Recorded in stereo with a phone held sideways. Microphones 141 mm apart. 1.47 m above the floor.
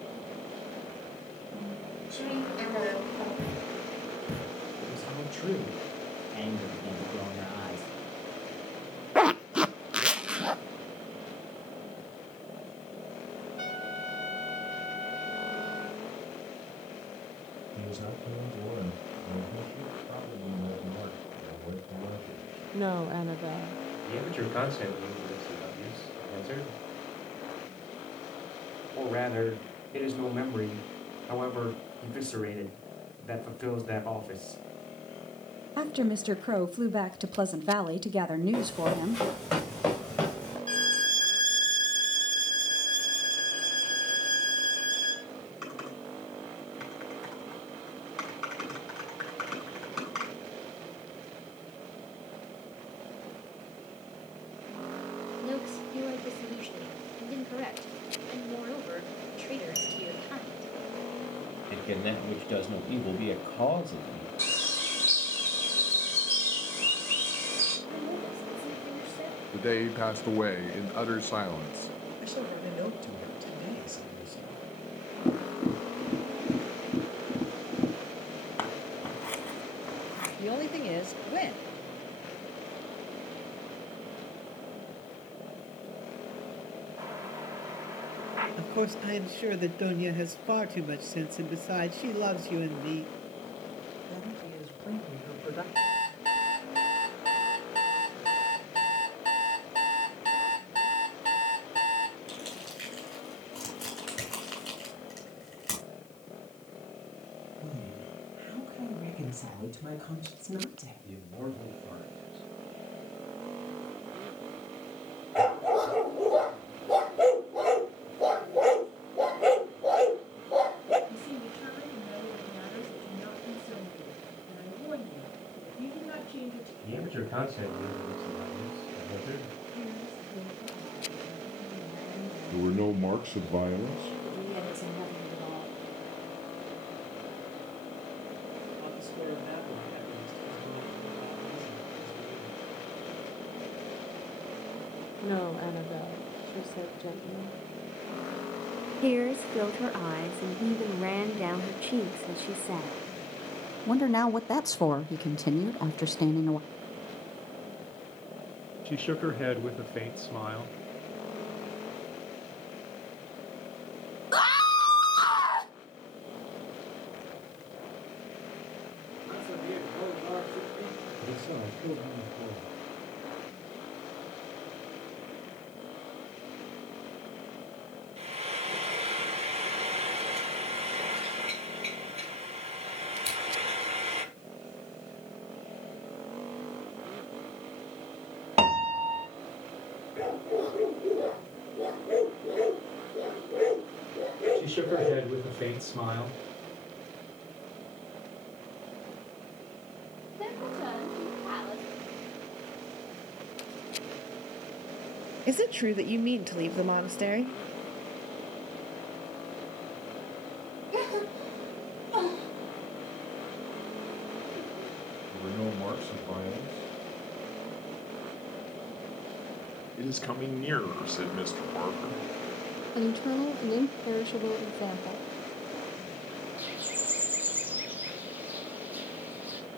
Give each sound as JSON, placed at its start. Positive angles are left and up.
{"t": 1.5, "sound": "chewing", "side_deg": 5, "distance_m": 5.5}
{"t": 3.4, "sound": "a thud", "side_deg": -15, "distance_m": 3.0}
{"t": 4.8, "sound": "a man speaking", "side_deg": 0, "distance_m": 1.7}
{"t": 9.2, "sound": "a zipper", "side_deg": -5, "distance_m": 0.5}
{"t": 13.6, "sound": "a trumpet", "side_deg": -30, "distance_m": 6.5}
{"t": 17.7, "sound": "a man speaking", "side_deg": -50, "distance_m": 6.0}
{"t": 22.7, "sound": "a woman speaking", "side_deg": -35, "distance_m": 0.6}
{"t": 24.1, "sound": "a man speaking", "side_deg": 5, "distance_m": 3.0}
{"t": 28.9, "sound": "a man speaking", "side_deg": 5, "distance_m": 4.0}
{"t": 35.8, "sound": "a woman speaking", "side_deg": -30, "distance_m": 1.3}
{"t": 38.5, "sound": "running footsteps", "side_deg": 0, "distance_m": 7.5}
{"t": 40.7, "sound": "a violin", "side_deg": -65, "distance_m": 1.4}
{"t": 45.6, "sound": "typing on a keyboard", "side_deg": 0, "distance_m": 9.0}
{"t": 55.4, "sound": "a woman speaking", "side_deg": -5, "distance_m": 3.0}
{"t": 59.8, "sound": "a clink", "side_deg": 25, "distance_m": 0.8}
{"t": 61.7, "sound": "a man speaking", "side_deg": 75, "distance_m": 1.4}
{"t": 64.4, "sound": "a bird", "side_deg": 15, "distance_m": 4.0}
{"t": 67.9, "sound": "a woman speaking", "side_deg": -65, "distance_m": 3.5}
{"t": 69.5, "sound": "a man speaking", "side_deg": 15, "distance_m": 0.8}
{"t": 72.2, "sound": "a man speaking", "side_deg": -80, "distance_m": 2.5}
{"t": 75.2, "sound": "tapping", "side_deg": 10, "distance_m": 1.2}
{"t": 78.6, "sound": "scissors", "side_deg": 15, "distance_m": 2.0}
{"t": 80.4, "sound": "a woman speaking", "side_deg": 85, "distance_m": 0.7}
{"t": 87.0, "sound": "an explosion", "side_deg": -25, "distance_m": 1.9}
{"t": 88.6, "sound": "a man speaking", "side_deg": -80, "distance_m": 0.8}
{"t": 94.1, "sound": "a woman speaking", "side_deg": 20, "distance_m": 2.5}
{"t": 95.8, "sound": "an alarm clock", "side_deg": -65, "distance_m": 1.9}
{"t": 102.3, "sound": "crushing", "side_deg": 0, "distance_m": 8.5}
{"t": 107.6, "sound": "a woman speaking", "side_deg": -20, "distance_m": 7.0}
{"t": 111.0, "sound": "a man speaking", "side_deg": 0, "distance_m": 7.0}
{"t": 115.3, "sound": "a dog barking", "side_deg": 0, "distance_m": 3.0}
{"t": 121.1, "sound": "a woman speaking", "side_deg": 15, "distance_m": 7.5}
{"t": 126.8, "sound": "a man speaking", "side_deg": -25, "distance_m": 8.0}
{"t": 129.7, "sound": "a woman speaking", "side_deg": 5, "distance_m": 9.5}
{"t": 132.5, "sound": "a man speaking", "side_deg": -65, "distance_m": 0.9}
{"t": 134.2, "sound": "a woman speaking", "side_deg": -20, "distance_m": 5.0}
{"t": 138.8, "sound": "a man speaking", "side_deg": -75, "distance_m": 4.5}
{"t": 145.2, "sound": "a woman speaking", "side_deg": 30, "distance_m": 1.3}
{"t": 149.0, "sound": "a woman speaking", "side_deg": -10, "distance_m": 0.8}
{"t": 153.9, "sound": "a woman speaking", "side_deg": 25, "distance_m": 0.7}
{"t": 158.8, "sound": "a man speaking", "side_deg": 10, "distance_m": 1.0}
{"t": 164.3, "sound": "a scream", "side_deg": 30, "distance_m": 0.6}
{"t": 169.2, "sound": "a man speaking", "side_deg": -15, "distance_m": 10.0}
{"t": 171.2, "sound": "a man speaking", "side_deg": -80, "distance_m": 2.5}
{"t": 178.2, "sound": "frying", "side_deg": -50, "distance_m": 1.6}
{"t": 183.2, "sound": "scissors", "side_deg": 5, "distance_m": 6.5}
{"t": 188.6, "sound": "a piano", "side_deg": -50, "distance_m": 1.4}
{"t": 190.2, "sound": "a dog barking", "side_deg": 10, "distance_m": 9.0}
{"t": 194.6, "sound": "a man speaking", "side_deg": -20, "distance_m": 9.5}
{"t": 200.4, "sound": "a woman speaking", "side_deg": -5, "distance_m": 2.5}
{"t": 205.5, "sound": "a woman speaking", "side_deg": -70, "distance_m": 0.5}
{"t": 210.9, "sound": "a gasp", "side_deg": -50, "distance_m": 5.5}
{"t": 215.3, "sound": "a man speaking", "side_deg": -15, "distance_m": 6.0}
{"t": 220.0, "sound": "a man speaking", "side_deg": 10, "distance_m": 1.7}
{"t": 222.9, "sound": "a woman speaking", "side_deg": 30, "distance_m": 0.7}
{"t": 226.6, "sound": "a bird", "side_deg": -15, "distance_m": 1.1}